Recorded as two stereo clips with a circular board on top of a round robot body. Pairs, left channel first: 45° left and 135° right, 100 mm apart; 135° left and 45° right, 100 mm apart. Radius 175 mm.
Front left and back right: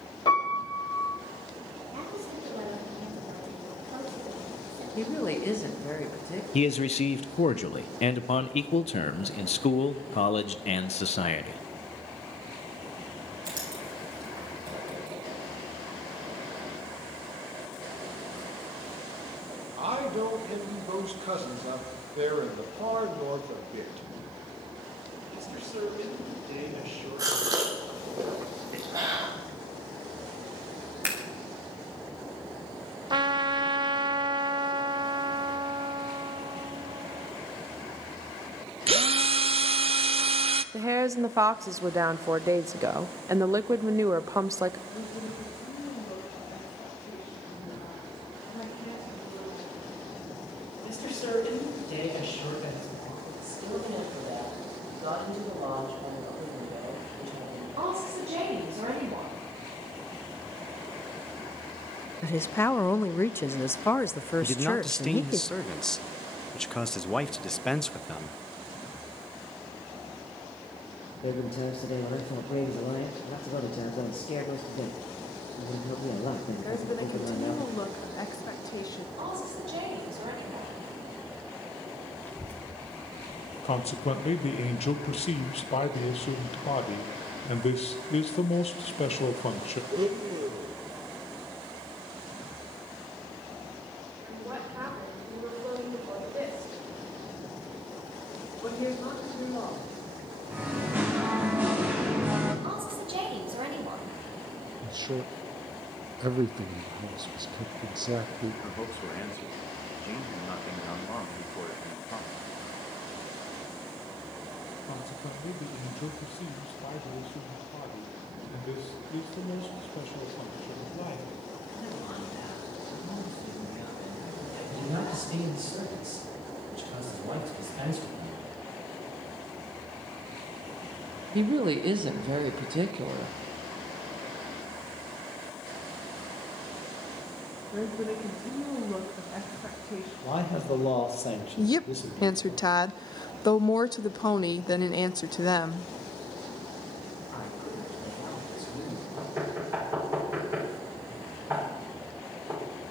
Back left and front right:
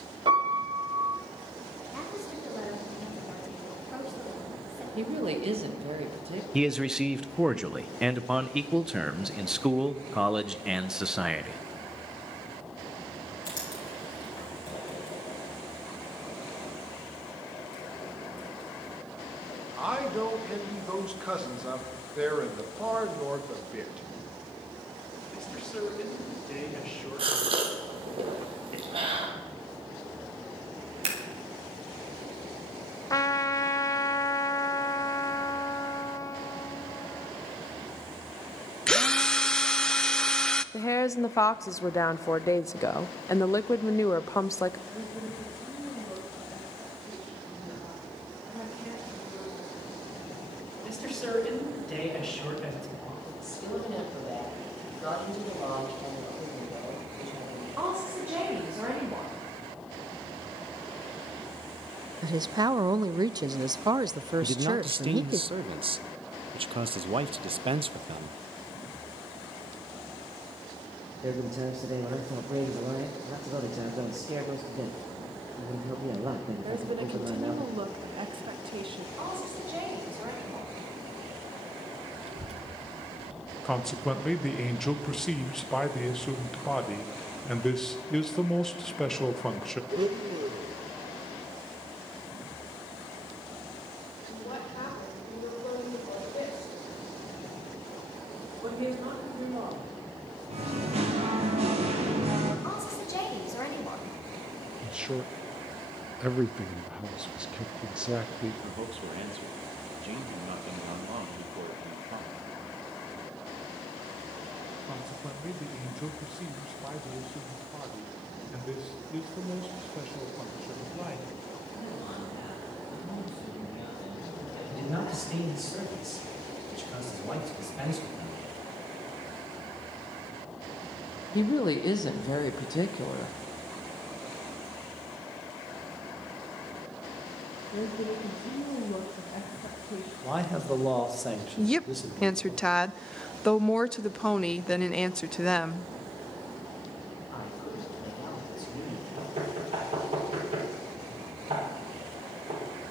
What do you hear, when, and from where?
0.2 s a piano: 5° right, 2.5 m
1.9 s a woman speaking: 130° right, 3.5 m
5.0 s a woman speaking: 25° right, 1.7 m
6.5 s a man speaking: 40° left, 0.6 m
13.4 s writing: straight behind, 6 m
19.8 s a man speaking: 125° right, 2 m
25.3 s a man speaking: 145° right, 4 m
27.2 s a gasp: 80° right, 2.0 m
31.0 s scissors: 65° right, 3 m
33.1 s a trumpet: 170° right, 0.8 m
38.9 s a drill: 145° right, 0.6 m
40.7 s a woman speaking: straight behind, 0.7 m
44.9 s a woman speaking: 45° left, 3.5 m
50.8 s a man speaking: 50° left, 6 m
53.2 s a woman speaking: 140° right, 8 m
57.8 s a woman speaking: 115° right, 2.5 m
62.2 s a woman speaking: 15° right, 0.7 m
64.4 s a man speaking: 40° right, 0.6 m
71.2 s a man speaking: 15° left, 1.0 m
76.6 s a woman speaking: 10° right, 1.1 m
79.2 s a woman speaking: 115° right, 9.5 m
82.2 s a child speaking: 30° right, 0.6 m
83.7 s a man speaking: 50° left, 1.2 m
89.9 s a blender: 90° right, 0.5 m
94.2 s a woman speaking: 160° left, 5.5 m
98.6 s a woman speaking: 5° right, 5 m
100.5 s singing: 65° right, 1.8 m
102.6 s a woman speaking: 165° right, 3 m
104.8 s a man speaking: 120° right, 0.6 m
108.6 s a man speaking: 25° right, 1.2 m
114.8 s a man speaking: 35° left, 1.5 m
121.7 s a man speaking: 85° left, 6 m
124.7 s a man speaking: 135° right, 9 m
131.3 s a woman speaking: 175° right, 0.8 m
137.7 s a woman speaking: 135° left, 1.5 m
140.2 s a man speaking: 45° left, 1.8 m
141.6 s a woman speaking: 55° left, 0.5 m
147.3 s a man speaking: 85° left, 3.5 m
149.2 s knocking: 70° right, 4.5 m